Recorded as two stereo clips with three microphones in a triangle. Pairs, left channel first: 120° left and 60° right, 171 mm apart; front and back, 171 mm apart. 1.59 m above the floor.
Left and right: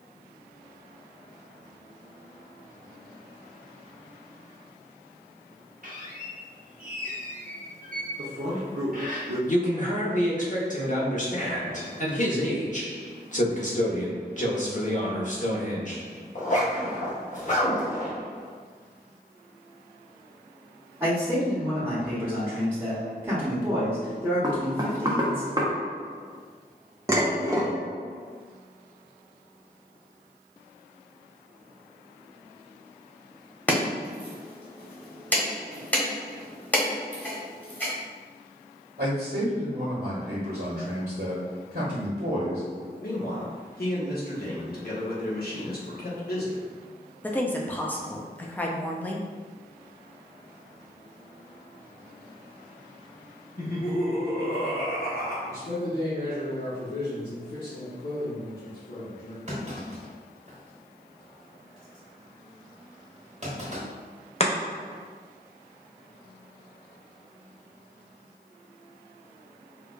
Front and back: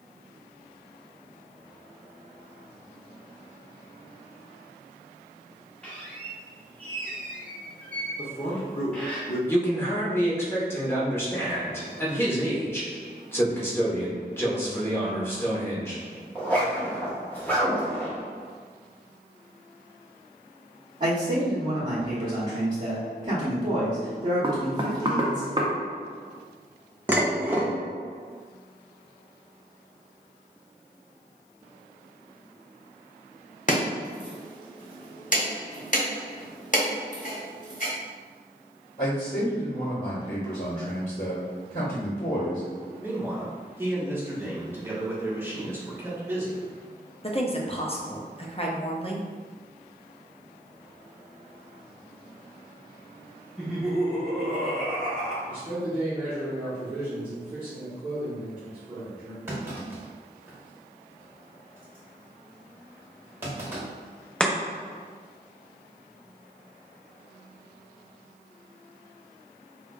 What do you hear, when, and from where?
5.8 s a squeak: 85° right, 0.9 m
8.2 s a man speaking: 55° right, 0.8 m
9.5 s a man speaking: 75° left, 1.0 m
16.4 s a zipper: 80° left, 1.1 m
21.0 s a man speaking: 135° right, 1.1 m
24.4 s knocking: 120° right, 0.5 m
27.1 s dishes clattering: 110° right, 0.7 m
33.7 s chopping: 40° left, 1.2 m
39.0 s a man speaking: 50° right, 1.1 m
43.0 s a man speaking: 105° left, 1.1 m
47.2 s a woman speaking: 40° left, 0.5 m
53.6 s laughter: 90° left, 0.9 m
55.5 s a man speaking: 105° left, 1.1 m
59.5 s a clunk: 105° right, 1.2 m
64.4 s chopping: 80° left, 0.6 m